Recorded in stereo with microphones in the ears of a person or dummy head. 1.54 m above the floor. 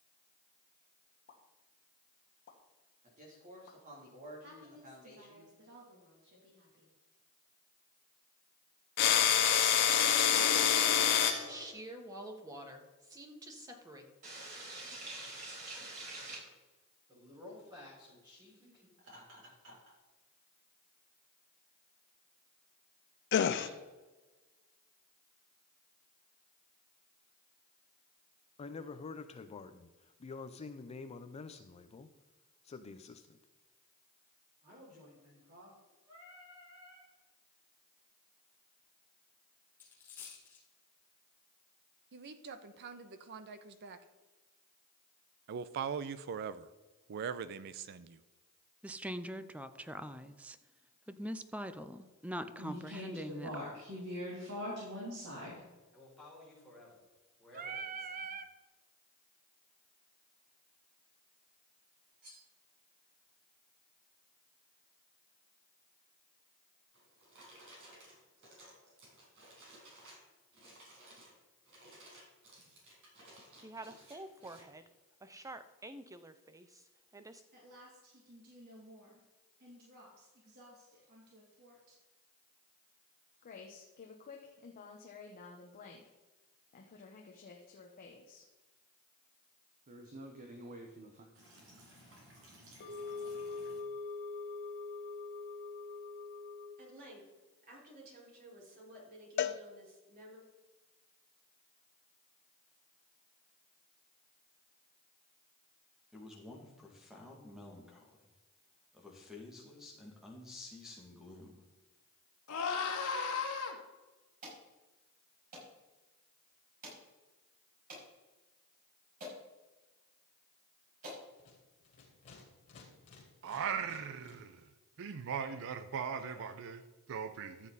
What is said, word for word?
A discourse upon the origins and the Happiness desires foundations. that all the world should be happy. A sheer wall of water seemed to separate them. The literal facts were chiefly con- I never heard of Ted Barton, beyond seeing the name on a medicine label, said the assistant. I will join Pencroff. He leaped up and pounded the Klondiker's back. I will follow you forever, wherever they may send you. The stranger dropped her eyes, but Miss Bidle, not comprehending that arc, he veered far to one side. I will follow you forever, wherever they may send you. He had a full forehead, a sharp, angular face, and a... At last he can do no more, and drops, exhausted, onto a thwart. Grace gave a quick, involuntary nod and blank, and put her handkerchief to her face. There is no getting away from the fact. At length, after the temperature was somewhat mitigated on this memorable... It was one of profound melancholy, of a phaseless and unceasing gloom. Arr! In meiner Badewanne, da bin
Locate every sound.
1.3 s a pop: 55° left (ahead or behind), 2 m
3.0 s a man speaking: 40° right (ahead or behind), 3 m
4.4 s a woman speaking: 55° right (ahead or behind), 3 m
9.0 s a drill: 50° left (ahead or behind), 1.2 m
11.4 s a woman speaking: 20° right (ahead or behind), 1.8 m
14.2 s a running tap: 45° right (ahead or behind), 4.5 m
17.1 s a man speaking: 25° right (ahead or behind), 6 m
19.0 s laughter: 75° right (ahead or behind), 6.5 m
23.3 s a gasp: 55° left (ahead or behind), 0.6 m
28.6 s a man speaking: 30° left (ahead or behind), 0.8 m
34.6 s a man speaking: 45° right (ahead or behind), 4 m
36.1 s singing: 80° right, 6 m
39.8 s a dropped coin: 15° left (ahead or behind), 3 m
42.1 s a woman speaking: 60° right (ahead or behind), 1.0 m
45.5 s a man speaking: 55° right (ahead or behind), 0.5 m
48.8 s a woman speaking: 10° right (ahead or behind), 0.6 m
52.6 s a woman speaking: 80° right, 3.5 m
55.9 s a man speaking: centre (ahead or behind), 4.5 m
57.5 s singing: 50° right (ahead or behind), 0.8 m
62.2 s cutlery clinking: 45° right (ahead or behind), 3 m
66.9 s a drawer: 70° right (ahead or behind), 4.5 m
73.6 s a woman speaking: 15° right (ahead or behind), 0.6 m
77.5 s a woman speaking: 55° right (ahead or behind), 2.5 m
83.4 s a woman speaking: 45° left (ahead or behind), 1.2 m
89.9 s a man speaking: 40° right (ahead or behind), 1.2 m
91.3 s dripping: 65° right (ahead or behind), 3.5 m
92.8 s a bell: 40° left (ahead or behind), 1.7 m
96.8 s a woman speaking: 50° right (ahead or behind), 5 m
99.4 s a cowbell: 50° left (ahead or behind), 0.5 m
106.1 s a man speaking: 5° right (ahead or behind), 2.5 m
112.5 s a scream: 70° left (ahead or behind), 2 m
114.4 s an alarm: 50° right (ahead or behind), 5.5 m
121.4 s a rattle: 35° left (ahead or behind), 1.9 m
123.4 s singing: 60° right (ahead or behind), 0.6 m